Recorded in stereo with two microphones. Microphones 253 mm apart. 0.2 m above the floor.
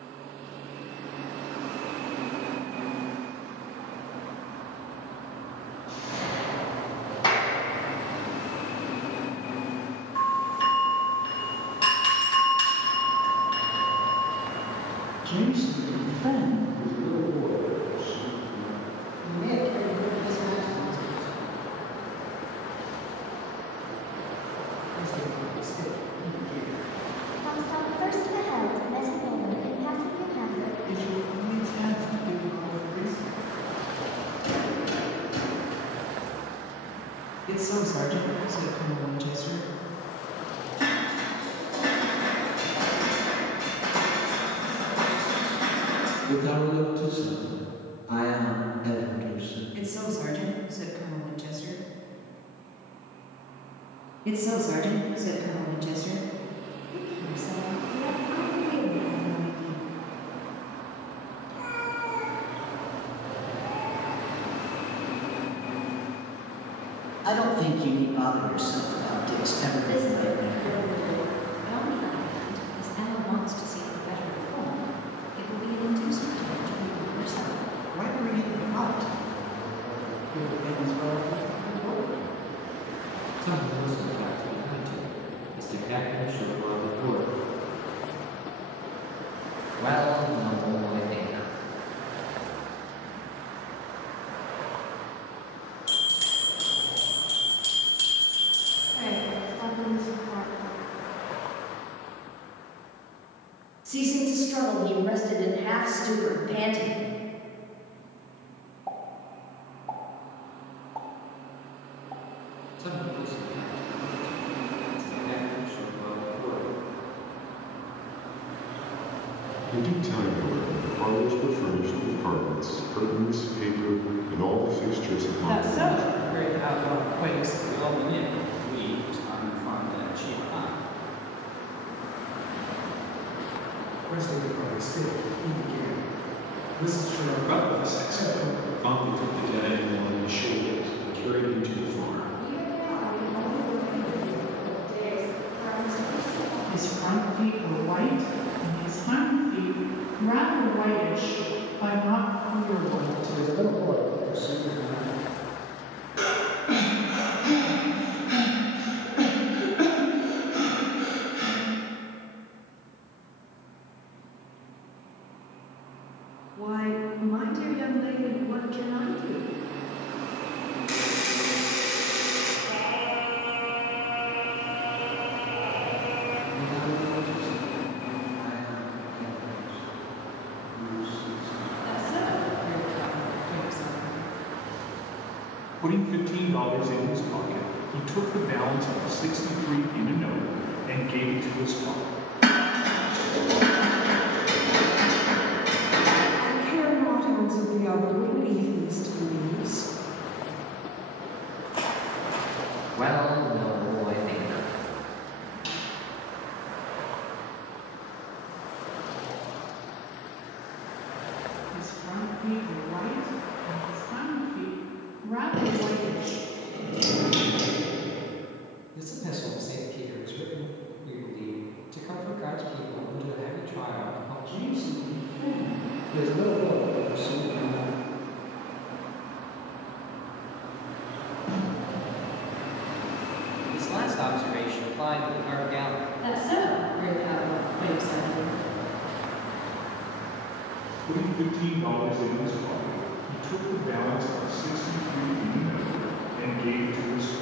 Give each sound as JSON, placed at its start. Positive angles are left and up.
{"t": 5.9, "sound": "a whoosh", "side_deg": 25, "distance_m": 1.2}
{"t": 7.2, "sound": "a clap", "side_deg": 20, "distance_m": 1.5}
{"t": 10.2, "sound": "a doorbell", "side_deg": 20, "distance_m": 1.4}
{"t": 15.2, "sound": "a woman speaking", "side_deg": -20, "distance_m": 1.3}
{"t": 16.7, "sound": "a man speaking", "side_deg": 20, "distance_m": 1.2}
{"t": 19.2, "sound": "a man speaking", "side_deg": -30, "distance_m": 1.7}
{"t": 24.9, "sound": "a man speaking", "side_deg": 35, "distance_m": 1.6}
{"t": 27.4, "sound": "a woman speaking", "side_deg": 20, "distance_m": 1.0}
{"t": 30.9, "sound": "a man speaking", "side_deg": -25, "distance_m": 1.4}
{"t": 34.0, "sound": "a rattle", "side_deg": 70, "distance_m": 1.9}
{"t": 37.5, "sound": "a woman speaking", "side_deg": 25, "distance_m": 1.3}
{"t": 40.8, "sound": "dishes clattering", "side_deg": -15, "distance_m": 1.9}
{"t": 46.2, "sound": "a man speaking", "side_deg": 40, "distance_m": 1.8}
{"t": 49.7, "sound": "a woman speaking", "side_deg": 0, "distance_m": 1.7}
{"t": 54.2, "sound": "a woman speaking", "side_deg": -45, "distance_m": 1.8}
{"t": 56.9, "sound": "a woman speaking", "side_deg": -20, "distance_m": 1.7}
{"t": 61.5, "sound": "a cat meowing", "side_deg": 15, "distance_m": 1.3}
{"t": 67.2, "sound": "a man speaking", "side_deg": 20, "distance_m": 1.2}
{"t": 69.9, "sound": "a woman speaking", "side_deg": -40, "distance_m": 1.6}
{"t": 71.7, "sound": "a woman speaking", "side_deg": 30, "distance_m": 1.2}
{"t": 77.9, "sound": "a man speaking", "side_deg": 5, "distance_m": 1.7}
{"t": 83.4, "sound": "a man speaking", "side_deg": -30, "distance_m": 1.7}
{"t": 89.8, "sound": "a man speaking", "side_deg": -20, "distance_m": 1.0}
{"t": 95.9, "sound": "a bell", "side_deg": 70, "distance_m": 1.8}
{"t": 98.9, "sound": "a woman speaking", "side_deg": 5, "distance_m": 1.3}
{"t": 103.8, "sound": "a woman speaking", "side_deg": -25, "distance_m": 1.9}
{"t": 108.9, "sound": "a pop", "side_deg": 5, "distance_m": 0.7}
{"t": 112.8, "sound": "a man speaking", "side_deg": 25, "distance_m": 1.7}
{"t": 119.7, "sound": "a man speaking", "side_deg": 0, "distance_m": 1.2}
{"t": 125.5, "sound": "a woman speaking", "side_deg": -10, "distance_m": 1.0}
{"t": 127.6, "sound": "a man speaking", "side_deg": -20, "distance_m": 1.4}
{"t": 134.1, "sound": "a man speaking", "side_deg": -60, "distance_m": 2.5}
{"t": 137.5, "sound": "a man speaking", "side_deg": -35, "distance_m": 1.9}
{"t": 142.4, "sound": "a woman speaking", "side_deg": 15, "distance_m": 2.0}
{"t": 146.7, "sound": "a woman speaking", "side_deg": 30, "distance_m": 1.5}
{"t": 153.3, "sound": "a man speaking", "side_deg": -15, "distance_m": 1.0}
{"t": 156.2, "sound": "breathing", "side_deg": 55, "distance_m": 1.6}
{"t": 166.6, "sound": "a woman speaking", "side_deg": -25, "distance_m": 1.5}
{"t": 170.9, "sound": "a buzzer", "side_deg": 45, "distance_m": 0.9}
{"t": 172.7, "sound": "singing", "side_deg": 55, "distance_m": 0.8}
{"t": 176.5, "sound": "a man speaking", "side_deg": 20, "distance_m": 1.2}
{"t": 181.8, "sound": "a woman speaking", "side_deg": 35, "distance_m": 1.4}
{"t": 185.8, "sound": "a man speaking", "side_deg": 5, "distance_m": 1.2}
{"t": 192.4, "sound": "dishes clattering", "side_deg": -40, "distance_m": 1.0}
{"t": 196.4, "sound": "a woman speaking", "side_deg": -5, "distance_m": 1.7}
{"t": 201.7, "sound": "footsteps", "side_deg": 20, "distance_m": 0.7}
{"t": 202.9, "sound": "a man speaking", "side_deg": -10, "distance_m": 1.7}
{"t": 205.7, "sound": "a snare drum", "side_deg": 25, "distance_m": 1.2}
{"t": 211.7, "sound": "a woman speaking", "side_deg": -10, "distance_m": 1.2}
{"t": 215.5, "sound": "dripping", "side_deg": -65, "distance_m": 2.5}
{"t": 218.9, "sound": "a man speaking", "side_deg": 20, "distance_m": 1.1}
{"t": 224.4, "sound": "a woman speaking", "side_deg": 50, "distance_m": 2.0}
{"t": 226.1, "sound": "a man speaking", "side_deg": 40, "distance_m": 1.8}
{"t": 231.5, "sound": "a snare drum", "side_deg": 10, "distance_m": 1.4}
{"t": 233.7, "sound": "a man speaking", "side_deg": 0, "distance_m": 1.1}
{"t": 236.2, "sound": "a woman speaking", "side_deg": 30, "distance_m": 1.9}
{"t": 241.1, "sound": "a man speaking", "side_deg": -20, "distance_m": 1.2}